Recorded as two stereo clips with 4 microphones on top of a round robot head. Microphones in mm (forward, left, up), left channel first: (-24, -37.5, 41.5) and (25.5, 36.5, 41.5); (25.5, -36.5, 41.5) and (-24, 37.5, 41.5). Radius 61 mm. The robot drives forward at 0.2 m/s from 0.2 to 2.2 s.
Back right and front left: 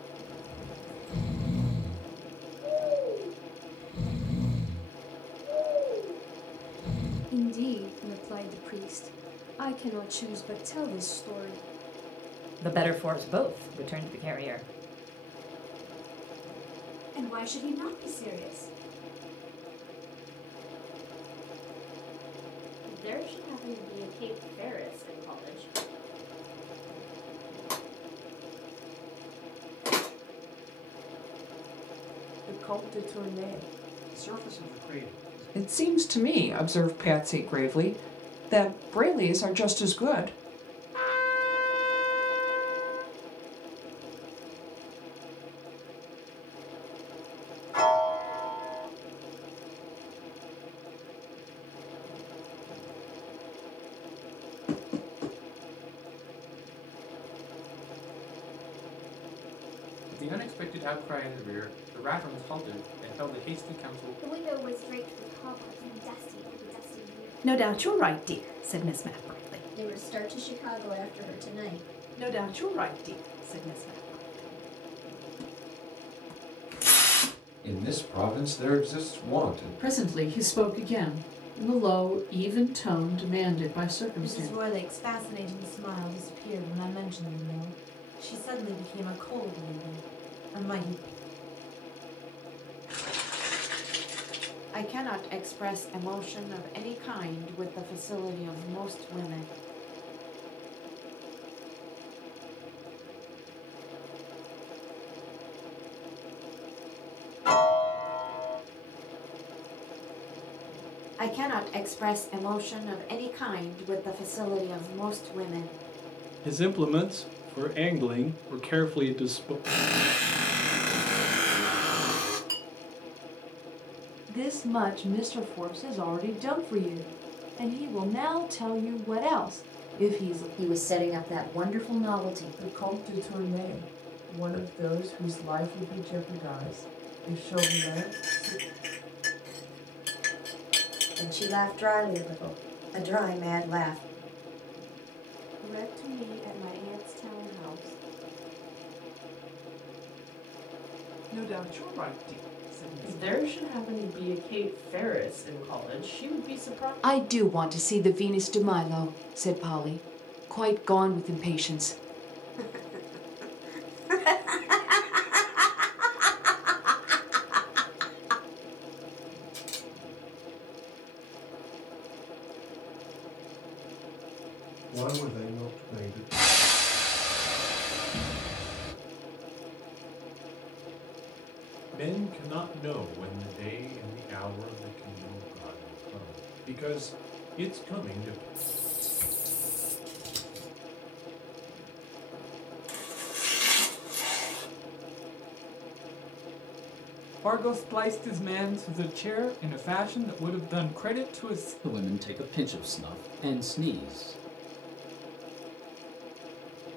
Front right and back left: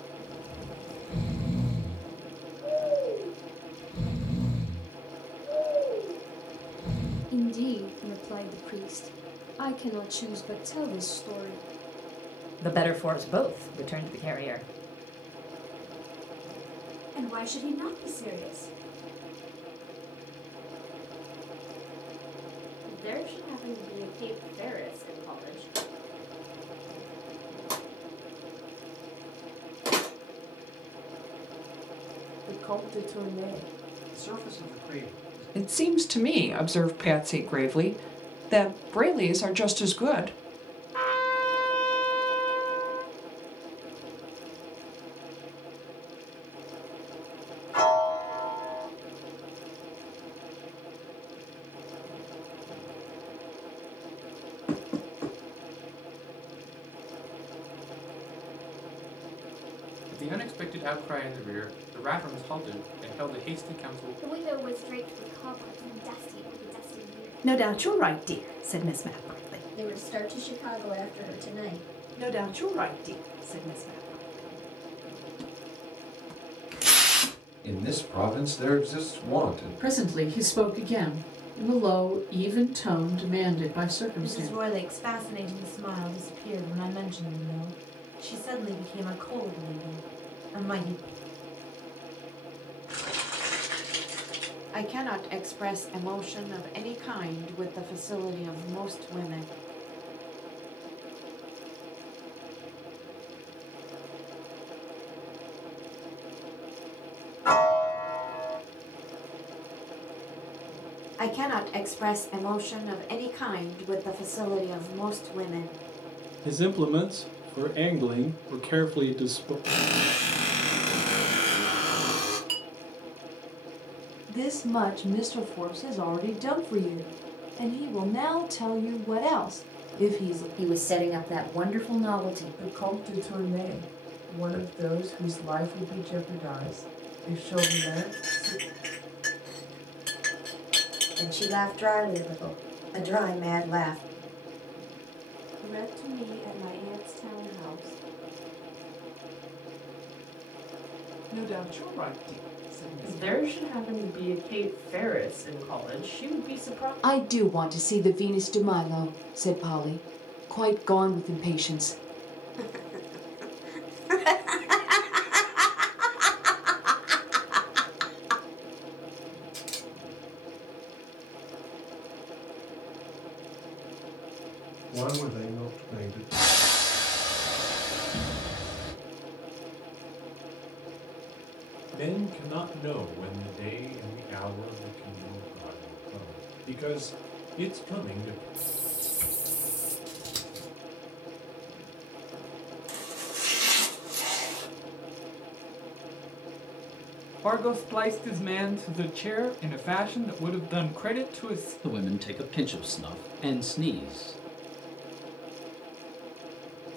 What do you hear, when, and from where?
0.5 s snoring: 80° right, 0.9 m; by 7.2 s 105° right, 0.9 m
7.3 s a woman speaking: 80° right, 0.5 m
12.6 s a woman speaking: 5° right, 0.5 m
17.1 s a woman speaking: straight behind, 1.4 m
22.9 s a woman speaking: 115° right, 1.5 m
25.8 s a drawer: 170° left, 1.1 m
32.5 s a woman speaking: 135° left, 0.5 m
34.1 s a man speaking: 175° right, 1.5 m
35.5 s a woman speaking: 140° right, 0.6 m
40.9 s a trumpet: 130° right, 0.6 m
47.7 s a piano: 100° right, 1.5 m
54.7 s knocking: 125° right, 0.7 m
60.1 s a man speaking: 145° right, 0.9 m
64.2 s a woman speaking: 175° right, 0.7 m
67.4 s a woman speaking: 85° right, 0.5 m
69.8 s a woman speaking: 105° right, 1.6 m
72.2 s a woman speaking: 175° left, 0.8 m
75.4 s a splash: 155° right, 0.5 m
77.6 s a man speaking: 110° right, 1.5 m
79.8 s a woman speaking: 175° right, 1.6 m
84.2 s a woman speaking: 160° right, 1.2 m
91.0 s crumpling: 170° left, 1.3 m
94.7 s a woman speaking: 175° right, 0.6 m
107.5 s a piano: 120° right, 0.5 m
111.2 s a woman speaking: 80° right, 0.8 m
116.5 s a man speaking: 135° left, 0.5 m
119.6 s a squeak: 50° right, 1.0 m
122.5 s a clink: 110° left, 0.5 m
124.3 s a woman speaking: 20° right, 0.8 m
130.6 s a woman speaking: 75° left, 0.8 m
132.6 s a woman speaking: 150° right, 1.3 m
137.6 s a clink: 140° right, 0.8 m
141.2 s a woman speaking: 90° right, 1.3 m
145.6 s a woman speaking: 100° left, 0.8 m
151.3 s a woman speaking: 35° right, 1.0 m
153.0 s a woman speaking: 130° right, 1.4 m
157.0 s a woman speaking: 40° right, 0.5 m
162.6 s laughter: 145° right, 0.7 m
169.5 s a camera shutter: 150° right, 1.2 m
174.9 s a man speaking: 120° right, 1.4 m
176.3 s breathing: 40° right, 1.0 m
181.9 s a man speaking: 45° right, 0.7 m
188.6 s a running tap: 165° right, 1.2 m
190.1 s scissors: 75° left, 0.6 m
192.9 s chopping: 170° left, 0.9 m
197.4 s a man speaking: 115° right, 0.6 m
201.8 s a man speaking: 20° left, 0.6 m